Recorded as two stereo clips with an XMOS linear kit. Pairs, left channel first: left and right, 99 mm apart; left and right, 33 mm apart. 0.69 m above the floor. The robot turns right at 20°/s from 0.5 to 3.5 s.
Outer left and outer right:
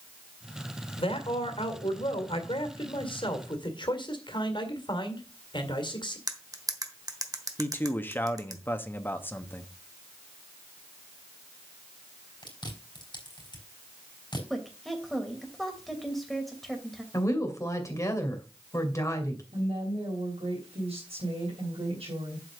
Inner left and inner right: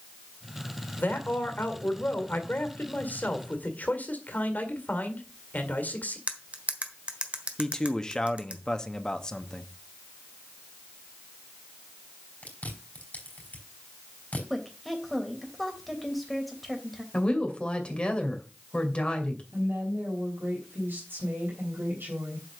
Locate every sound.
1.0 s a man speaking: 75° left, 1.9 m; by 6.2 s 125° left, 1.9 m
6.3 s cutlery clinking: 40° right (ahead or behind), 1.3 m
7.6 s a man speaking: 20° left (ahead or behind), 0.9 m
12.4 s chewing: 50° left (ahead or behind), 4.5 m
14.5 s a woman speaking: centre (ahead or behind), 3 m
17.1 s a woman speaking: 30° left (ahead or behind), 2.5 m
19.5 s a woman speaking: 80° right, 3 m